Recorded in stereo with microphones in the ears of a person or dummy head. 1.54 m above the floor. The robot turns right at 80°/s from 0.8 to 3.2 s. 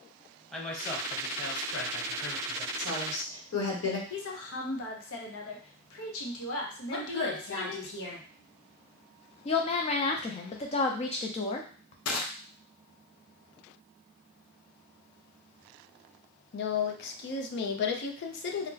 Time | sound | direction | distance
0.5 | a man speaking | 5° left | 1.0 m
2.8 | a woman speaking | 60° left | 1.0 m
4.1 | a woman speaking | 80° left | 0.9 m
6.9 | a woman speaking | 65° left (ahead or behind) | 1.3 m
9.4 | a woman speaking | 35° left (ahead or behind) | 0.5 m
12.1 | crushing | 80° left | 0.6 m
16.5 | a woman speaking | 60° left (ahead or behind) | 0.6 m